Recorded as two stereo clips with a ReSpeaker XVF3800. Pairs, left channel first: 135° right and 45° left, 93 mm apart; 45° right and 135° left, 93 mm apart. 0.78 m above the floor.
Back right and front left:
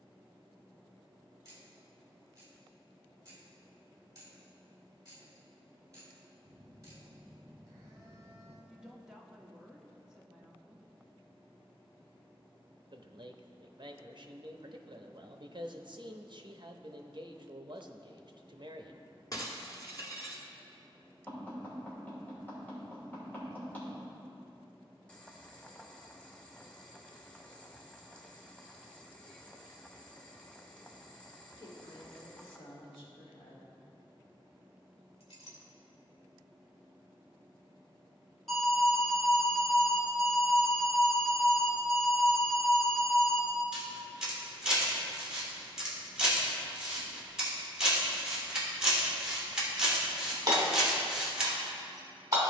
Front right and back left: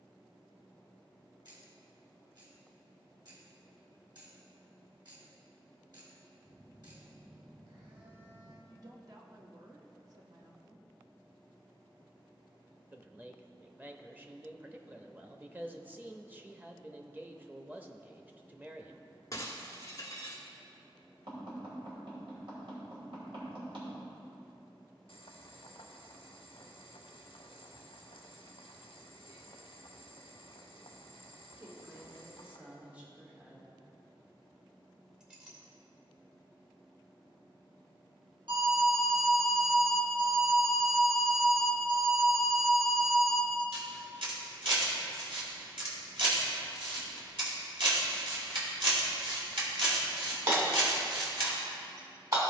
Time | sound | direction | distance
1.4 | ticking | 100° left | 2.5 m
6.5 | a phone buzzing | 100° left | 2 m
8.7 | a woman speaking | 125° left | 1.1 m
12.9 | a man speaking | 65° left | 0.7 m
19.3 | breaking glass | 95° right | 1.3 m
21.3 | tapping | 155° left | 3 m
25.1 | boiling | 55° right | 1.0 m
31.6 | a woman speaking | 150° right | 2 m
35.2 | a clink | 145° right | 2.0 m
38.5 | an alarm | 135° left | 1.9 m
43.7 | a camera shutter | 125° left | 2.5 m
50.5 | hammering | 95° left | 2.5 m